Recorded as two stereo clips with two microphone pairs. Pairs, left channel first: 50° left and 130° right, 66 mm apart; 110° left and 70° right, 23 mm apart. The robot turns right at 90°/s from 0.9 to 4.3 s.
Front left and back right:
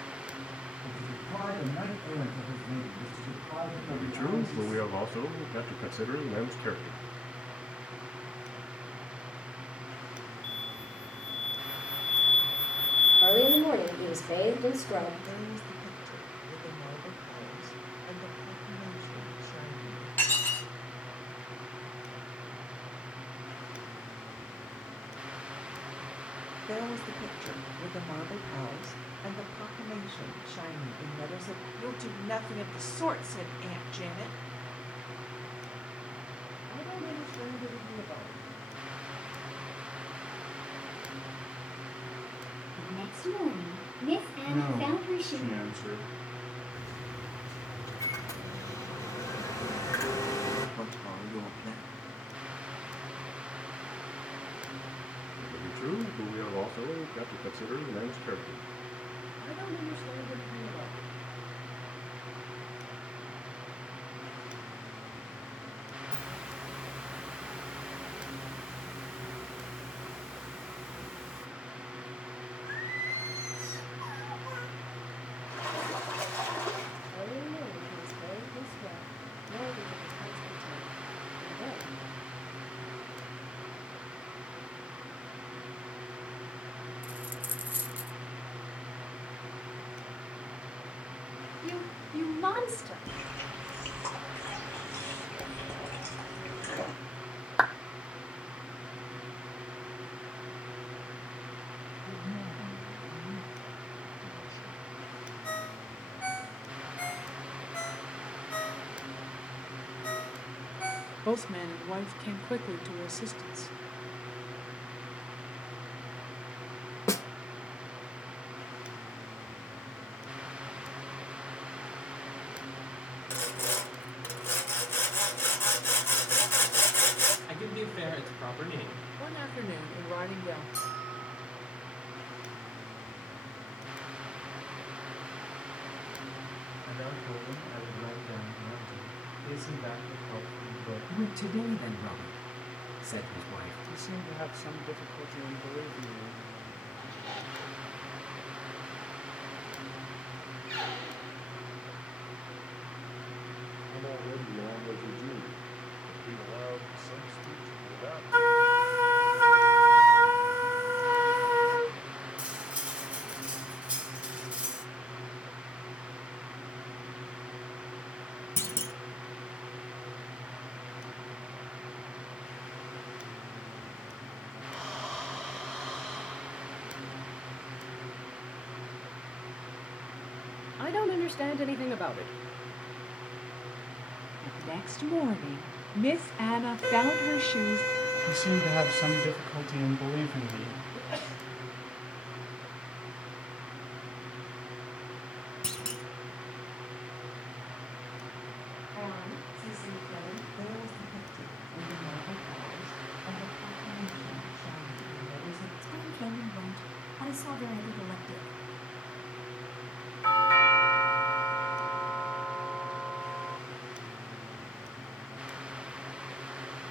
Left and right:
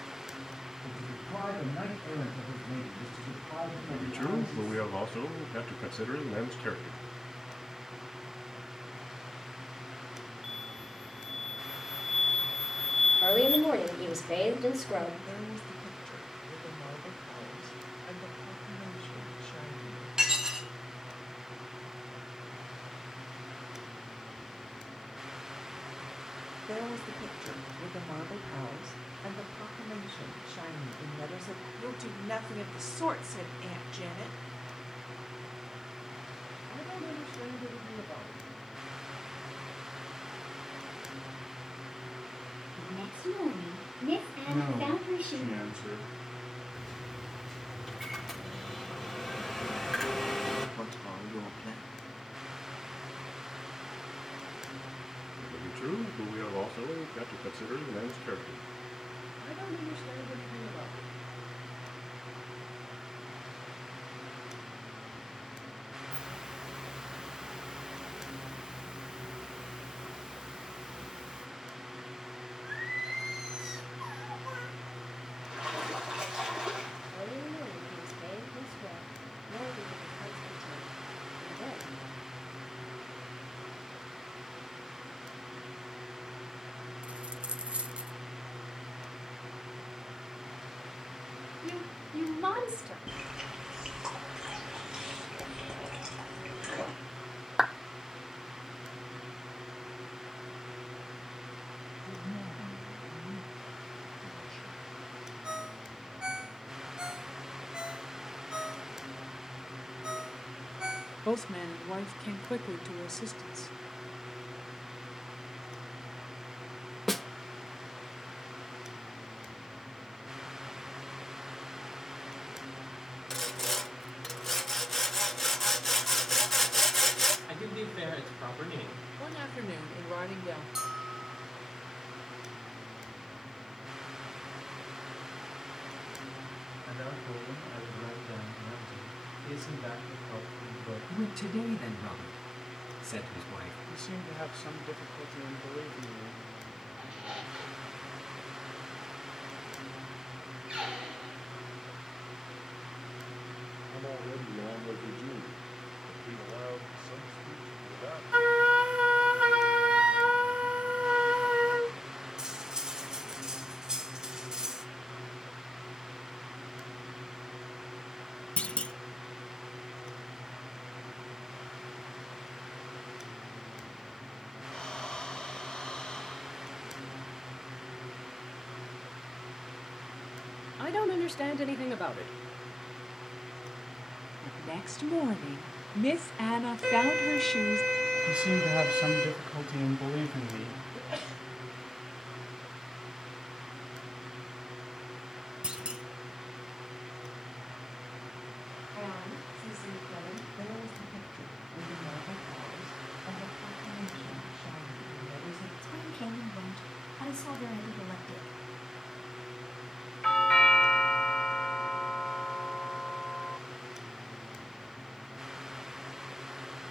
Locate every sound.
0.8 s a man speaking: 15° left, 5.5 m; by 4.8 s 40° right, 5.5 m
3.8 s a man speaking: 10° left, 2.5 m; by 7.0 s 60° left, 2.5 m
10.4 s an explosion: 10° right, 0.9 m
13.2 s a woman speaking: 15° left, 7 m
15.2 s a woman speaking: 60° left, 5.5 m
20.2 s dishes clattering: 10° right, 1.7 m
26.7 s a woman speaking: 25° right, 1.3 m
31.8 s a woman speaking: 15° right, 1.3 m
36.7 s a woman speaking: 40° left, 4.5 m
42.8 s a woman speaking: 55° right, 7.5 m
44.5 s a man speaking: 55° right, 2.5 m
46.7 s a microwave: 20° left, 5.5 m
50.8 s a man speaking: 90° left, 2.5 m
55.4 s a man speaking: 35° left, 3 m
59.4 s a woman speaking: 5° right, 5.5 m
66.1 s a hiss: 30° right, 3.5 m
72.6 s singing: 5° left, 3.5 m
75.5 s a splash: 15° right, 7 m
77.1 s a woman speaking: straight ahead, 4.5 m
87.0 s a dropped coin: 65° right, 0.8 m
91.6 s a woman speaking: 30° right, 2.5 m
93.1 s chewing: 5° right, 3.5 m
97.6 s a clap: 55° right, 0.8 m
102.0 s a man speaking: 35° left, 6 m
105.4 s a ringtone: 15° right, 1.4 m
111.2 s a woman speaking: 105° left, 0.8 m
117.1 s a snare drum: 35° left, 0.6 m
123.3 s sawing: 50° left, 0.9 m
127.5 s a man speaking: 30° right, 4 m
129.2 s a woman speaking: 20° left, 1.5 m
130.8 s a bell: 5° left, 3 m
136.8 s a man speaking: 5° left, 5 m
141.1 s a man speaking: 35° left, 3.5 m
143.9 s a man speaking: 65° left, 1.6 m
147.0 s a squeak: 25° right, 7 m
153.9 s a man speaking: 40° left, 6 m
156.2 s a man speaking: 50° right, 1.9 m
158.3 s a flute: 80° right, 1.2 m
162.4 s cutlery clinking: 80° right, 0.7 m
168.6 s a clunk: 95° left, 0.6 m
174.7 s breathing: 125° left, 2.5 m
180.8 s a woman speaking: 50° left, 0.8 m
184.4 s a woman speaking: 70° left, 0.8 m
186.8 s a violin: 20° right, 7 m
188.3 s a man speaking: 55° right, 1.9 m
190.9 s a sneeze: 15° right, 2.5 m
195.6 s a clunk: 30° right, 1.3 m
198.9 s a woman speaking: 5° right, 7 m
200.6 s a woman speaking: straight ahead, 7 m
205.8 s a woman speaking: 80° left, 2.5 m
210.2 s a doorbell: 65° left, 4 m